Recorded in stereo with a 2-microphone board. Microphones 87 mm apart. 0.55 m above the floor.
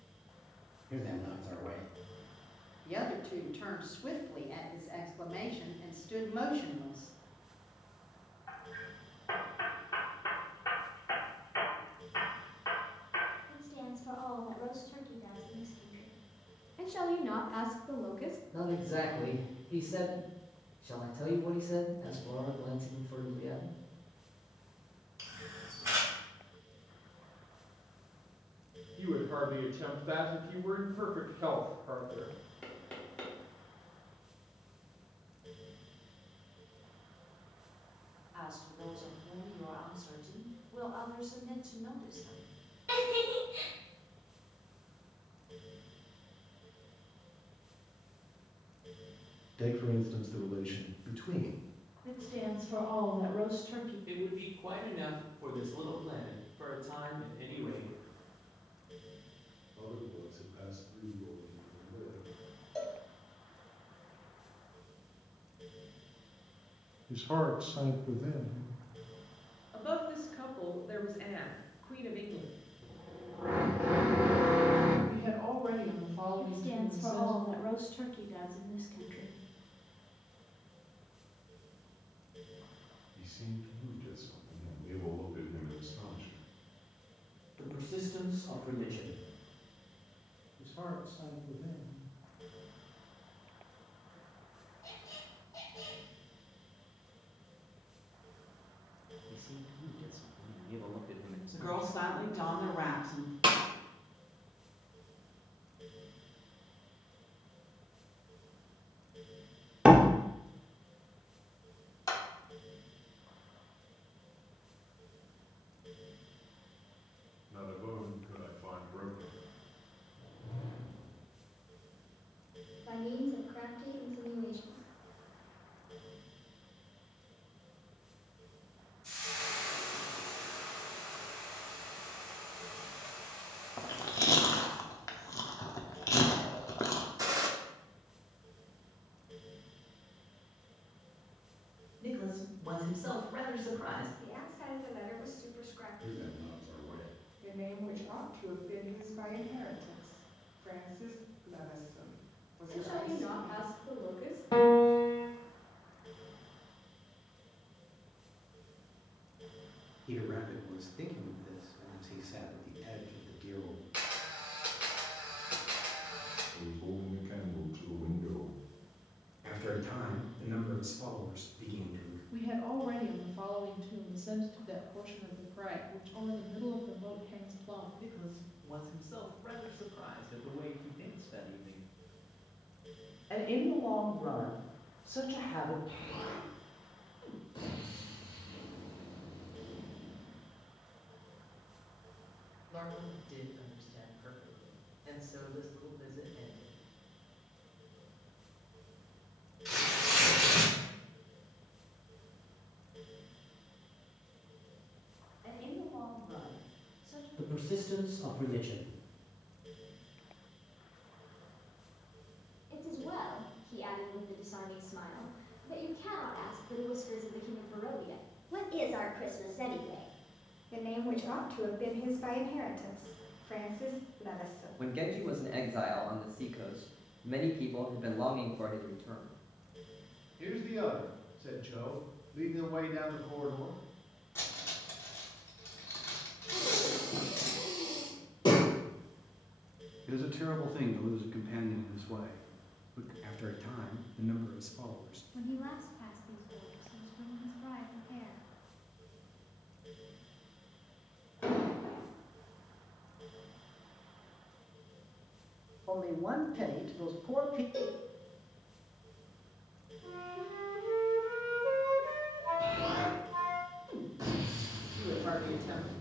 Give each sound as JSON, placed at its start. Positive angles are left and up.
{"t": 0.9, "sound": "a man speaking", "side_deg": -5, "distance_m": 0.8}
{"t": 2.9, "sound": "a woman speaking", "side_deg": 15, "distance_m": 0.9}
{"t": 8.5, "sound": "hammering", "side_deg": 40, "distance_m": 1.0}
{"t": 13.5, "sound": "a woman speaking", "side_deg": 45, "distance_m": 1.0}
{"t": 16.8, "sound": "a woman speaking", "side_deg": 5, "distance_m": 0.8}
{"t": 18.5, "sound": "a man speaking", "side_deg": 20, "distance_m": 1.6}
{"t": 25.2, "sound": "a camera shutter", "side_deg": -35, "distance_m": 1.3}
{"t": 29.0, "sound": "a woman speaking", "side_deg": -35, "distance_m": 0.7}
{"t": 32.6, "sound": "knocking", "side_deg": 10, "distance_m": 1.0}
{"t": 38.3, "sound": "a woman speaking", "side_deg": -10, "distance_m": 1.1}
{"t": 42.9, "sound": "a giggle", "side_deg": -35, "distance_m": 2.0}
{"t": 49.6, "sound": "a man speaking", "side_deg": 10, "distance_m": 0.9}
{"t": 52.0, "sound": "a woman speaking", "side_deg": -40, "distance_m": 2.0}
{"t": 54.1, "sound": "a man speaking", "side_deg": -25, "distance_m": 1.0}
{"t": 59.8, "sound": "a man speaking", "side_deg": -40, "distance_m": 1.7}
{"t": 62.8, "sound": "a cowbell", "side_deg": 10, "distance_m": 0.7}
{"t": 67.1, "sound": "a man speaking", "side_deg": -10, "distance_m": 0.6}
{"t": 69.7, "sound": "a woman speaking", "side_deg": 15, "distance_m": 0.8}
{"t": 72.8, "sound": "a drill", "side_deg": -20, "distance_m": 1.0}
{"t": 75.1, "sound": "a woman speaking", "side_deg": -35, "distance_m": 1.1}
{"t": 76.4, "sound": "a woman speaking", "side_deg": 20, "distance_m": 0.8}
{"t": 83.2, "sound": "a man speaking", "side_deg": 10, "distance_m": 1.9}
{"t": 87.6, "sound": "a man speaking", "side_deg": -45, "distance_m": 1.1}
{"t": 90.6, "sound": "a man speaking", "side_deg": 25, "distance_m": 0.9}
{"t": 94.8, "sound": "a squeak", "side_deg": 40, "distance_m": 0.9}
{"t": 99.3, "sound": "a man speaking", "side_deg": -20, "distance_m": 0.7}
{"t": 101.5, "sound": "a woman speaking", "side_deg": 40, "distance_m": 1.1}
{"t": 103.4, "sound": "a snare drum", "side_deg": -80, "distance_m": 0.6}
{"t": 109.8, "sound": "a door slam", "side_deg": -15, "distance_m": 0.7}
{"t": 112.1, "sound": "a clap", "side_deg": 40, "distance_m": 0.7}
{"t": 117.5, "sound": "a man speaking", "side_deg": -10, "distance_m": 0.9}
{"t": 120.2, "sound": "a whoosh", "side_deg": 75, "distance_m": 0.6}
{"t": 122.8, "sound": "a woman speaking", "side_deg": 35, "distance_m": 1.7}
{"t": 129.0, "sound": "frying", "side_deg": 5, "distance_m": 1.3}
{"t": 133.8, "sound": "chewing", "side_deg": 40, "distance_m": 0.5}
{"t": 137.2, "sound": "a gunshot", "side_deg": -45, "distance_m": 0.6}
{"t": 142.0, "sound": "a man speaking", "side_deg": -10, "distance_m": 2.0}
{"t": 144.2, "sound": "a woman speaking", "side_deg": 10, "distance_m": 2.0}
{"t": 146.0, "sound": "a man speaking", "side_deg": -50, "distance_m": 2.0}
{"t": 147.4, "sound": "a woman speaking", "side_deg": -30, "distance_m": 0.9}
{"t": 152.7, "sound": "a woman speaking", "side_deg": 35, "distance_m": 1.5}
{"t": 154.5, "sound": "a piano", "side_deg": 60, "distance_m": 0.6}
{"t": 160.1, "sound": "a man speaking", "side_deg": 0, "distance_m": 1.1}
{"t": 163.9, "sound": "a camera shutter", "side_deg": -20, "distance_m": 1.6}
{"t": 166.5, "sound": "a man speaking", "side_deg": -45, "distance_m": 1.3}
{"t": 169.4, "sound": "a man speaking", "side_deg": -40, "distance_m": 1.5}
{"t": 172.3, "sound": "a woman speaking", "side_deg": -10, "distance_m": 0.6}
{"t": 178.0, "sound": "a man speaking", "side_deg": 25, "distance_m": 1.5}
{"t": 183.3, "sound": "a woman speaking", "side_deg": 30, "distance_m": 1.0}
{"t": 185.9, "sound": "an explosion", "side_deg": 75, "distance_m": 1.0}
{"t": 192.7, "sound": "a woman speaking", "side_deg": 0, "distance_m": 1.5}
{"t": 199.7, "sound": "tearing paper", "side_deg": 0, "distance_m": 1.6}
{"t": 205.4, "sound": "a woman speaking", "side_deg": -5, "distance_m": 1.6}
{"t": 207.4, "sound": "a man speaking", "side_deg": 20, "distance_m": 2.0}
{"t": 212.7, "sound": "a woman speaking", "side_deg": 35, "distance_m": 1.2}
{"t": 218.5, "sound": "a woman speaking", "side_deg": 15, "distance_m": 0.9}
{"t": 220.7, "sound": "a woman speaking", "side_deg": 15, "distance_m": 1.0}
{"t": 224.8, "sound": "a man speaking", "side_deg": -15, "distance_m": 0.6}
{"t": 230.4, "sound": "a man speaking", "side_deg": -15, "distance_m": 1.2}
{"t": 234.3, "sound": "cutlery clinking", "side_deg": 30, "distance_m": 0.7}
{"t": 236.5, "sound": "breathing", "side_deg": 60, "distance_m": 0.9}
{"t": 240.1, "sound": "a man speaking", "side_deg": -20, "distance_m": 0.6}
{"t": 243.2, "sound": "a man speaking", "side_deg": 0, "distance_m": 0.6}
{"t": 245.3, "sound": "a woman speaking", "side_deg": 25, "distance_m": 0.6}
{"t": 251.4, "sound": "an explosion", "side_deg": 20, "distance_m": 1.3}
{"t": 255.9, "sound": "a man speaking", "side_deg": -10, "distance_m": 0.7}
{"t": 257.7, "sound": "a cowbell", "side_deg": 0, "distance_m": 2.0}
{"t": 260.0, "sound": "a flute", "side_deg": -60, "distance_m": 0.9}
{"t": 262.6, "sound": "an explosion", "side_deg": -45, "distance_m": 1.1}
{"t": 264.9, "sound": "a woman speaking", "side_deg": -35, "distance_m": 1.1}